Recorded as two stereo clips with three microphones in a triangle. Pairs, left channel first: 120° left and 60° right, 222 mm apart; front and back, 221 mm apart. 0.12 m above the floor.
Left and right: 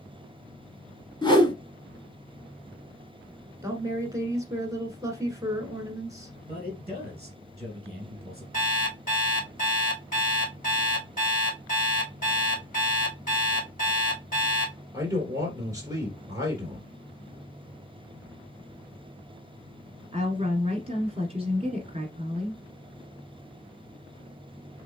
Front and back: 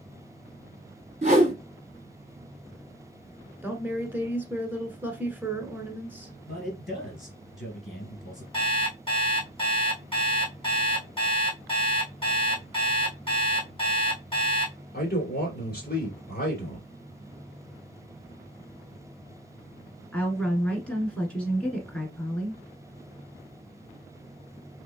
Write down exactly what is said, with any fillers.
Don't married ladies wear little fluffy fur ornaments? But it does, Joe began impulsively. I don't want no sleep. I don't. I'll run right down to Fletcher's and get it, cried Polly.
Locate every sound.
1.2 s a whoosh: 170° left, 1.4 m
3.6 s a woman speaking: 110° right, 1.1 m
6.5 s a man speaking: 10° right, 2 m
8.5 s an alarm clock: 70° left, 2.5 m
14.9 s a man speaking: 10° left, 2 m
20.1 s a woman speaking: 80° right, 1.6 m